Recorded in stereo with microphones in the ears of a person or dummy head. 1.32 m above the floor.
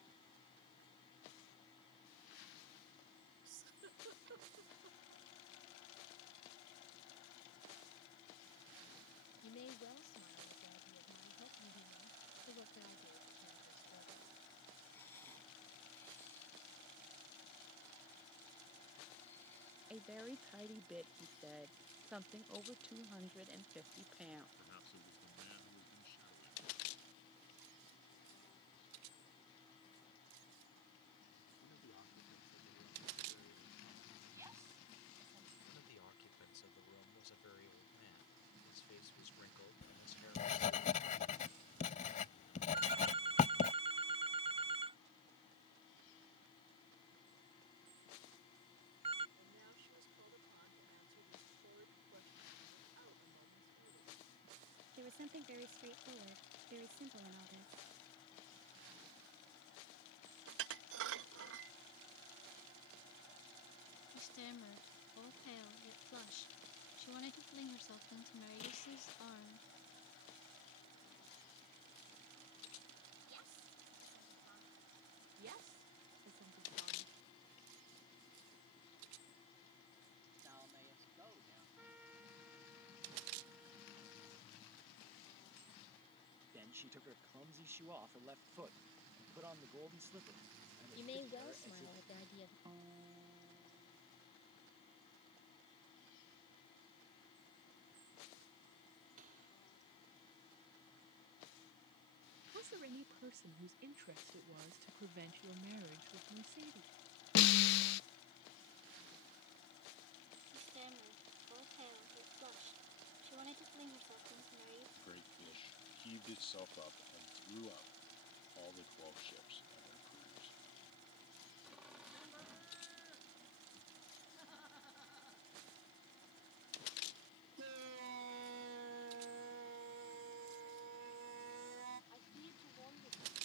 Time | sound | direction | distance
3.5 | a giggle | 65° right (ahead or behind) | ?
9.4 | a woman speaking | 70° left (ahead or behind) | ?
14.9 | breathing | 15° left (ahead or behind) | ?
19.9 | a woman speaking | centre (ahead or behind) | ?
24.6 | a man speaking | 55° left (ahead or behind) | ?
31.6 | a man speaking | 80° left | ?
34.3 | a woman speaking | 15° right (ahead or behind) | ?
35.6 | a man speaking | 90° left | ?
39.8 | writing | 45° left (ahead or behind) | ?
42.7 | a phone ringing | 30° right (ahead or behind) | ?
49.4 | a woman speaking | 65° right (ahead or behind) | ?
55.0 | a woman speaking | 45° right (ahead or behind) | ?
60.5 | dishes clattering | 75° right (ahead or behind) | ?
64.1 | a woman speaking | 70° left (ahead or behind) | ?
68.6 | a gunshot | 40° left (ahead or behind) | ?
73.3 | a woman speaking | 85° right | ?
75.4 | a woman speaking | 60° right (ahead or behind) | ?
80.4 | a man speaking | 15° right (ahead or behind) | ?
81.8 | a trumpet | 5° right (ahead or behind) | ?
86.5 | a man speaking | 10° right (ahead or behind) | ?
91.0 | a woman speaking | 30° left (ahead or behind) | ?
92.7 | a guitar | 20° right (ahead or behind) | ?
99.2 | a thud | 45° right (ahead or behind) | ?
102.5 | a woman speaking | 50° right (ahead or behind) | ?
107.3 | a snare drum | 60° left (ahead or behind) | ?
110.5 | a woman speaking | 35° right (ahead or behind) | ?
115.0 | a man speaking | 35° left (ahead or behind) | ?
121.6 | laughter | centre (ahead or behind) | ?
127.6 | a shout | 75° right (ahead or behind) | ?
132.1 | a woman speaking | 30° left (ahead or behind) | ?